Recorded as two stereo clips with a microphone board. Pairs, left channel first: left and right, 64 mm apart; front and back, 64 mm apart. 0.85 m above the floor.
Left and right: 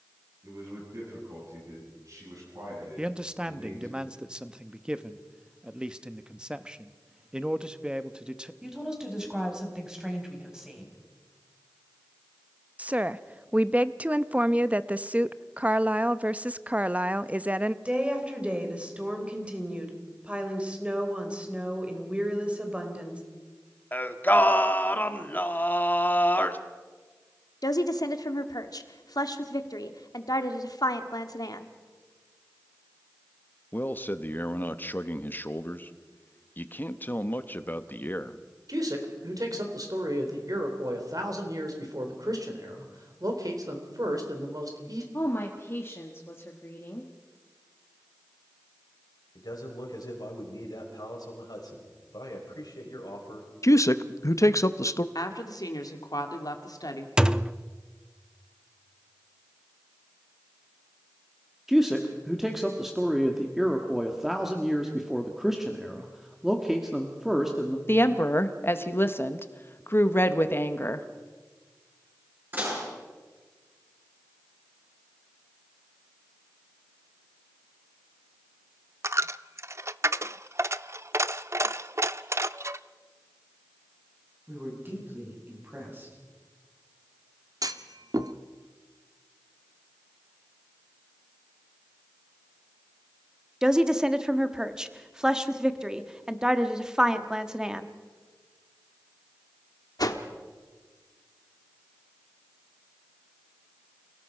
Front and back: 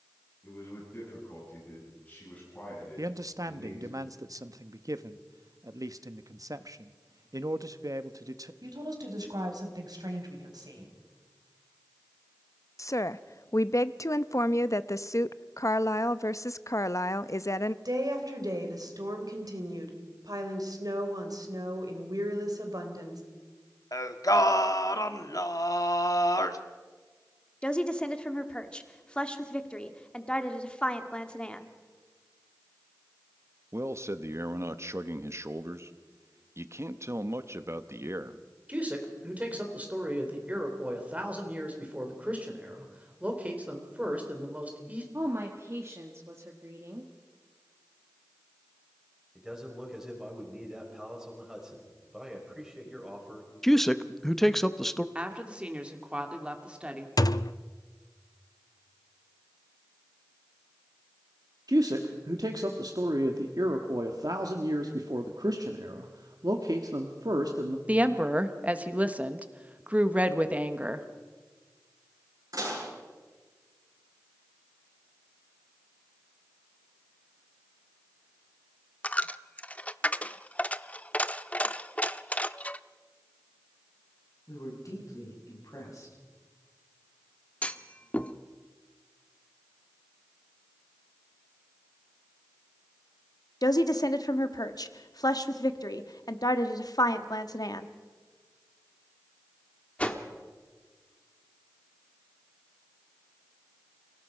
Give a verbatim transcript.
The understanding demands that something be given, at least in the conception, in order to be able to deter- You told us to describe something strange we had seen. Sir, we beg to inform you that the suit Carlisle versus Carlisle is at an... Day after day the storm continued, piling snow on snow in weariless abundance. Oh God, Lord! Josie descended from her perch, flushed with victory, and darted a defiant glance at Anne. Well, said the aeronaut, shrugging his shoulders, you can't tell much about the air. Cusick, who takes up the story of the Iroquois a thousand years before the Christian era, locates them first in the most east... Oh, my patience, was her greeting. It doesn't look as if I would need that palace on the Hudson, but I appreciate your offer. Cusick, who takes up the story... After the seniors had quietly left the study... Cusick, who takes up the story of the Iroquois a thousand years before the Christian era, locates them first in the... The emperor, as he listened, grew red with anger. We were deeply impressed. Josie descended from her perch, flushed with victory, and darted a defiant glance at Anne.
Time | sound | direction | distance
0.4 | a man speaking | 50° right | 9 m
3.0 | a man speaking | 165° right | 0.9 m
8.6 | a woman speaking | 170° right | 4.5 m
12.8 | a woman speaking | 25° right | 0.6 m
17.9 | a woman speaking | 165° right | 3.5 m
23.9 | singing | 25° left | 1.1 m
27.6 | a woman speaking | 75° left | 1.6 m
33.7 | a man speaking | 145° left | 1.0 m
38.7 | a man speaking | 115° right | 3.5 m
45.1 | a woman speaking | 135° left | 1.7 m
49.4 | a man speaking | 95° left | 5.5 m
53.6 | a man speaking | 85° left | 0.7 m
55.1 | a woman speaking | 105° left | 1.8 m
57.2 | a thud | 15° right | 0.5 m
61.7 | a man speaking | 175° right | 1.5 m
67.9 | a woman speaking | 120° left | 1.2 m
72.5 | dishes clattering | 150° right | 8.5 m
79.0 | a dropped coin | 65° right | 0.5 m
84.5 | a woman speaking | 35° right | 6 m
87.6 | a clunk | 70° right | 0.9 m
93.6 | a woman speaking | 10° right | 1.2 m
100.0 | a whoosh | 70° left | 1.4 m